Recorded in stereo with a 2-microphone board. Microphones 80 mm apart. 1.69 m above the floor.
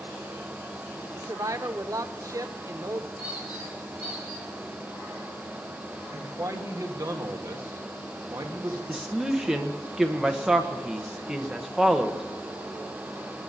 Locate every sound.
1.1 s a woman speaking: 45° right (ahead or behind), 0.9 m
3.2 s a squeak: 70° left (ahead or behind), 9 m
6.1 s a man speaking: 40° right (ahead or behind), 1.7 m
8.9 s a man speaking: 5° right (ahead or behind), 1.2 m